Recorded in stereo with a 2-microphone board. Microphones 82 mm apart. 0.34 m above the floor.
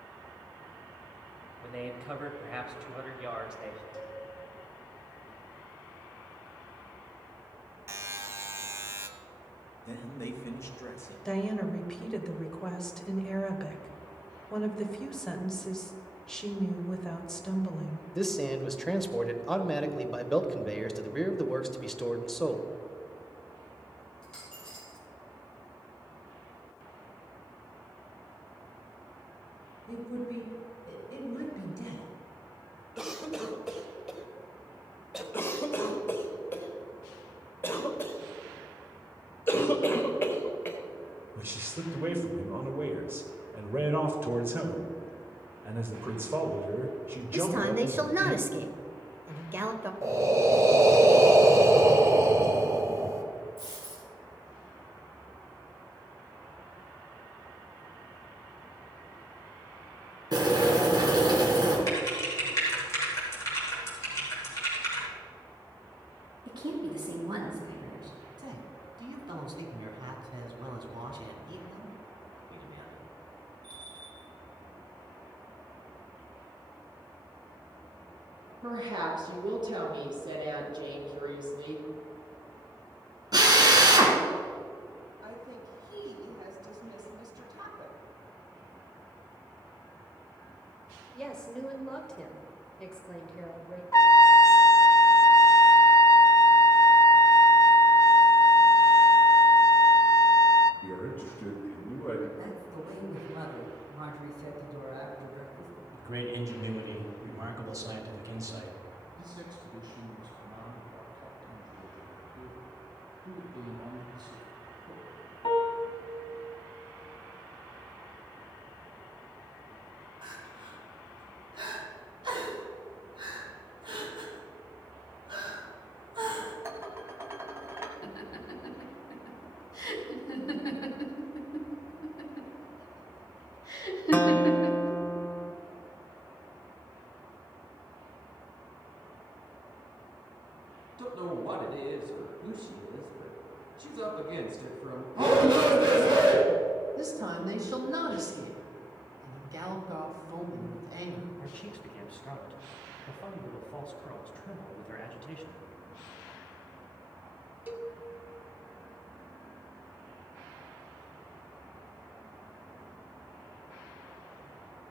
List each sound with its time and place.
1.6 s a man speaking: 10° right (ahead or behind), 1.9 m
3.9 s a cowbell: 65° right (ahead or behind), 1.9 m
7.9 s a buzzer: 30° right (ahead or behind), 0.8 m
9.8 s a man speaking: 35° left (ahead or behind), 1.5 m
11.2 s a woman speaking: 10° left (ahead or behind), 1.4 m
18.1 s a man speaking: 5° left (ahead or behind), 1.0 m
24.2 s a dropped coin: 10° left (ahead or behind), 4 m
29.9 s a woman speaking: 40° left (ahead or behind), 4.5 m
33.0 s a cough: 5° right (ahead or behind), 1.8 m
35.3 s a cough: 30° left (ahead or behind), 1.5 m
41.4 s a man speaking: 25° right (ahead or behind), 1.6 m
47.3 s a woman speaking: 25° right (ahead or behind), 0.9 m
50.0 s breathing: 35° right (ahead or behind), 1.3 m
53.6 s a dropped coin: 30° right (ahead or behind), 5 m
60.3 s boiling: 50° right (ahead or behind), 4 m
61.9 s typing on a keyboard: 35° left (ahead or behind), 4.5 m
66.5 s a woman speaking: 70° right (ahead or behind), 3 m
68.4 s a man speaking: 65° right (ahead or behind), 2.5 m
73.6 s a bell: 60° right (ahead or behind), 5 m
78.6 s a woman speaking: 65° right (ahead or behind), 4 m
83.3 s a drill: 55° right (ahead or behind), 2.5 m
85.2 s a woman speaking: 55° right (ahead or behind), 2.5 m
91.1 s a woman speaking: 10° left (ahead or behind), 1.1 m
93.9 s a trumpet: 40° left (ahead or behind), 0.5 m
100.8 s a man speaking: 25° left (ahead or behind), 3 m
102.4 s a man speaking: 50° right (ahead or behind), 3 m
105.9 s a man speaking: 45° right (ahead or behind), 2 m
109.2 s a man speaking: 60° right (ahead or behind), 2.5 m
115.4 s a piano: 70° left (ahead or behind), 1.1 m
120.2 s crying: 75° right (ahead or behind), 3.5 m
126.6 s dishes clattering: 30° right (ahead or behind), 1.5 m
128.0 s laughter: 45° left (ahead or behind), 2.5 m
134.1 s a guitar: 25° left (ahead or behind), 0.9 m
141.0 s a woman speaking: 75° right (ahead or behind), 3.5 m
145.2 s a shout: 70° right (ahead or behind), 4 m
147.0 s a woman speaking: 50° right (ahead or behind), 2 m
151.4 s a man speaking: 15° left (ahead or behind), 2 m
157.7 s a cowbell: 20° right (ahead or behind), 1.0 m